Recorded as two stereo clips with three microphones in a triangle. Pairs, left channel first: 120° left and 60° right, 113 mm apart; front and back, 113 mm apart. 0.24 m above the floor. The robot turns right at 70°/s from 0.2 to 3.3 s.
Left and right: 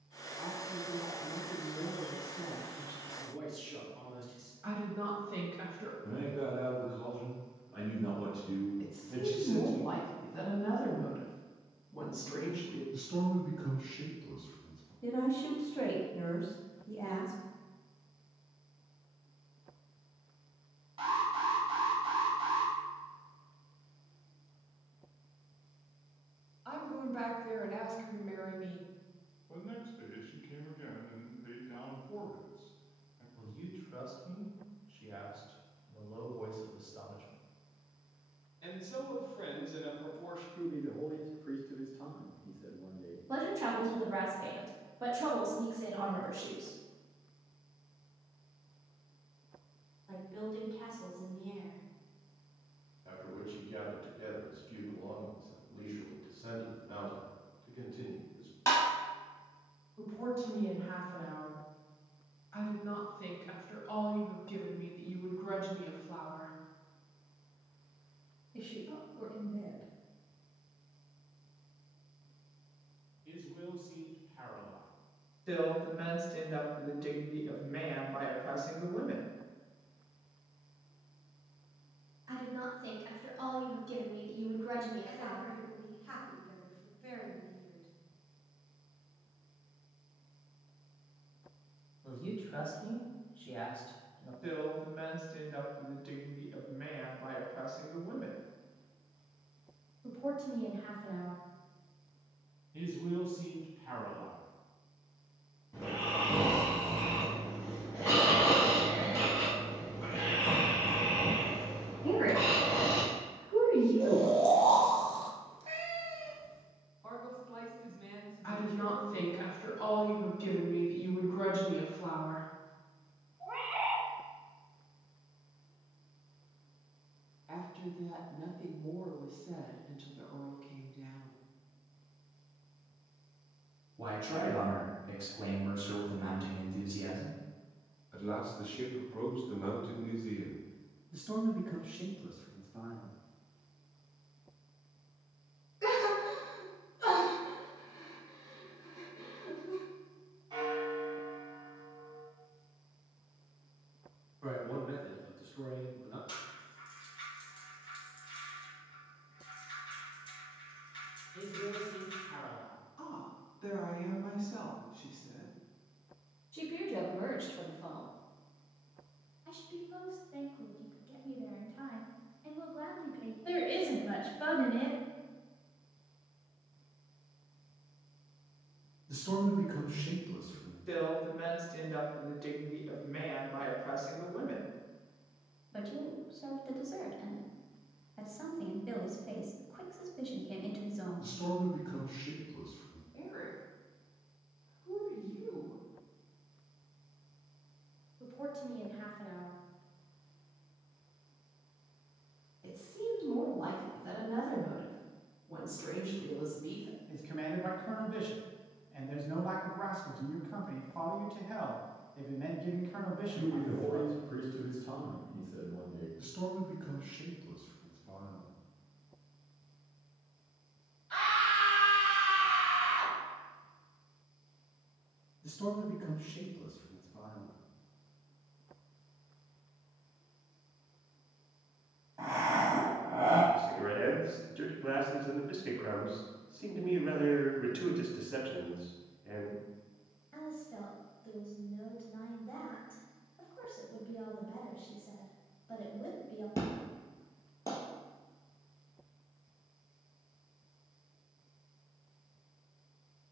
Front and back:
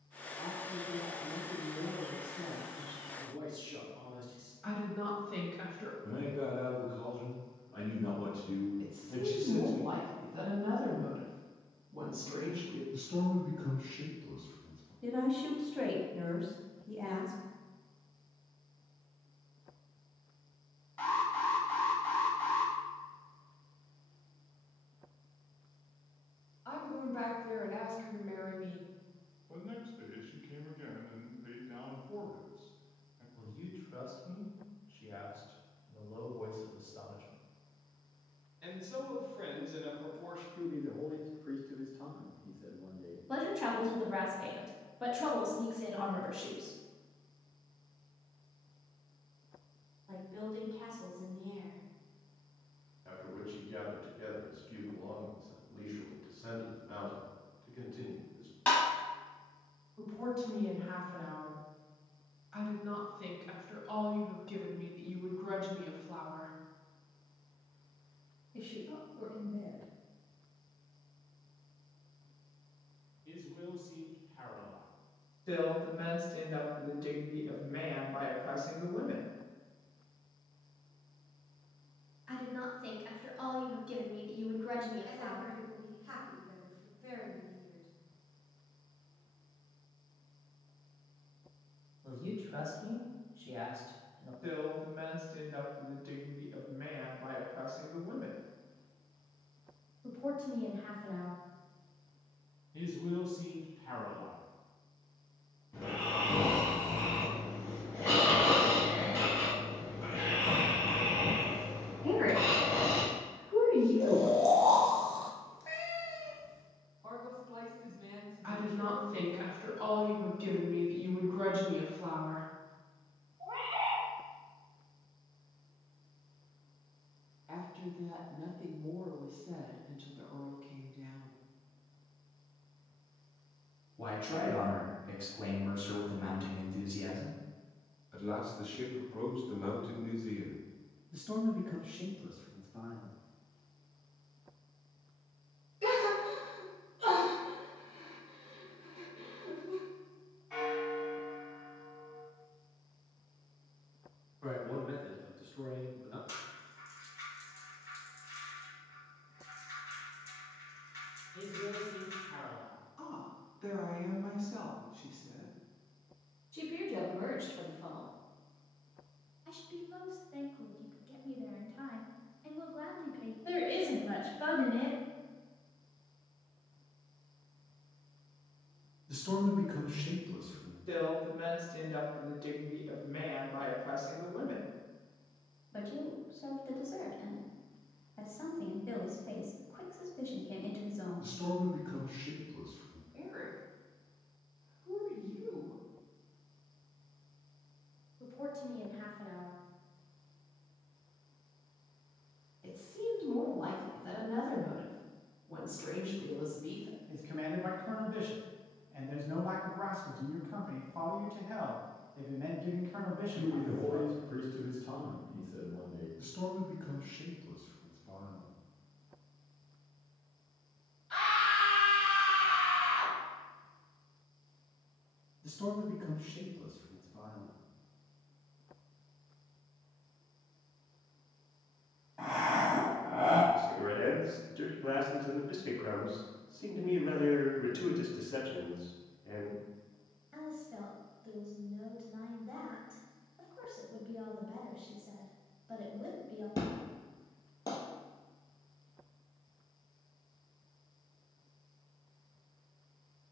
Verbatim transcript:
Aufregung könnte nur Reaktion durch die voice show artists. I did not think after When I got out of the cauldron, I knew not what to do. It Then she seems said more to me, likely that another motive, one strangely The storm would become shapeless, Francois. Did I shoot straight, nurse? He asked. I'm going back there and ask her to marry me. Well, the next day she came again and laid down four-bits. Will you trust me? She asked, in a low voice of astonishment. And so were the friends in a proportion. He will be the holiest priest of his time, he said one day. Pleasure travels with the brass band, but trouble sneaks in on rubber shoes. Like building castles in the air. After which he gathered together his few belongings and leisurely descended the mountain to continue his... Report to me in half an hour. I did not think after all you have given me that you would grudge me a flower. Is she up or in bed? His will seemed paralyzed. Still, the men stand up for the dignity of man by oppressing the women. I did not think after all you have given me that you would grudge me a and flower. And after he will be happy together for very many years. Will you trust me? She asked. Still, the men stand up for the dignity of man by oppressing the women. Report to me in half an hour. His will seemed paralyzed. Eric, who are you? Fargo spliced his man to I did not think after all you have given me that you would grudge me a flower. After that, nothing more was said until the Earl came down. Why, try it on her, exclaimed Mercer with a mounting enthusiasm. At last the ship approached the mountain museum. The storm had become shapeless from its bottom. Try one method of destroying without... His will seemed paralyzed. Ah, there I am myself, she said. She appeared to have emerged from the funnel. I should be most thankful if you could get me there in time, and will gladly pay you. There isn't much fun in it. The storm had become shapeless from its... Still, the men stand up for the dignity of man by oppressing the women. But you served the dessert, and... At something in Billy's face, a quick suspicion came into his own. The storm had become shapeless from its... Eric, who are you? Report to me in half an hour. It seemed more likely that another motive, one strangely Elizabethan, is commanded by Colonel Bishop, and there's no lack of rascals in your company to follow you to hell if it meant giving Colonel Bishop... He will be the holiest priest of his time, he said one day. The storm had become shapeless from its bile. The storm had become shapeless from its bile. Cigarette ends, dirty glasses, and the biscuit crumbs seem to me rather gratuitous deceptions, and... Alice felt there was no denying that. Of course it would be all the better, she said, but it wouldn't be all...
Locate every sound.
0.4 s a woman speaking: 15° right, 1.8 m; by 3.1 s 175° left, 1.8 m
3.2 s a man speaking: 155° right, 1.6 m; by 4.5 s 150° right, 1.6 m
4.6 s a woman speaking: 70° right, 0.9 m
6.0 s a man speaking: 25° left, 1.2 m
8.8 s a woman speaking: 175° left, 1.5 m
12.9 s a man speaking: 140° right, 1.4 m
15.0 s a woman speaking: 100° left, 1.1 m
21.0 s an alarm: 70° right, 1.0 m
26.6 s a woman speaking: 30° left, 1.0 m
29.5 s a man speaking: 130° left, 1.0 m
33.4 s a man speaking: 5° left, 1.2 m
38.6 s a man speaking: 105° left, 1.6 m
40.5 s a man speaking: 60° left, 1.5 m
43.3 s a woman speaking: 100° right, 1.3 m
50.1 s a woman speaking: 155° right, 1.9 m
53.0 s a man speaking: 75° right, 1.6 m
58.7 s tapping: 70° left, 1.1 m
60.0 s a woman speaking: 100° right, 1.8 m
62.5 s a woman speaking: 100° left, 1.1 m
68.5 s a woman speaking: 45° left, 1.1 m
73.2 s a man speaking: straight ahead, 1.1 m
75.5 s a woman speaking: 20° left, 1.9 m
82.3 s a woman speaking: 100° right, 1.3 m
85.0 s a woman speaking: 170° right, 1.4 m
92.0 s a man speaking: straight behind, 1.2 m
94.4 s a woman speaking: 140° right, 1.2 m
100.0 s a woman speaking: 130° right, 1.2 m
102.7 s a man speaking: 10° right, 1.8 m
105.7 s snoring: 60° left, 1.8 m
112.0 s a woman speaking: 95° left, 1.7 m
114.0 s snoring: 140° left, 1.1 m
115.4 s a cat meowing: 70° right, 1.3 m
117.0 s a man speaking: 165° right, 2.0 m
118.4 s a woman speaking: 135° left, 1.6 m
123.4 s a bird: 140° right, 0.6 m
127.5 s a woman speaking: 130° right, 1.0 m
134.0 s a man speaking: 45° right, 1.3 m
138.1 s a man speaking: 65° left, 1.2 m
141.1 s a man speaking: 120° right, 1.1 m
145.8 s a gasp: straight behind, 1.2 m
150.5 s a bell: 95° right, 1.6 m
154.4 s a man speaking: 110° right, 1.6 m
156.3 s a rattle: 125° left, 1.5 m
161.3 s a man speaking: 20° left, 1.7 m
163.0 s a woman speaking: 95° left, 2.0 m
166.5 s a woman speaking: 60° left, 1.9 m
169.4 s a woman speaking: 95° right, 1.0 m
173.4 s a woman speaking: 50° left, 1.2 m
179.1 s a man speaking: 100° right, 1.4 m
180.9 s a woman speaking: 30° left, 1.8 m
185.7 s a woman speaking: 30° left, 1.0 m
191.2 s a man speaking: 135° left, 1.1 m
193.1 s a woman speaking: 115° left, 1.3 m
198.2 s a woman speaking: 20° left, 1.2 m
202.6 s a woman speaking: 45° right, 1.4 m
207.1 s a man speaking: 135° right, 1.2 m
213.3 s a man speaking: 40° right, 1.7 m
216.2 s a man speaking: 10° right, 0.9 m
221.1 s a scream: 65° left, 1.5 m
225.4 s a man speaking: 60° left, 1.7 m
232.2 s breathing: 100° right, 1.2 m
233.5 s a man speaking: 10° left, 1.1 m
240.3 s a woman speaking: 115° left, 0.9 m
246.6 s an explosion: 55° left, 1.2 m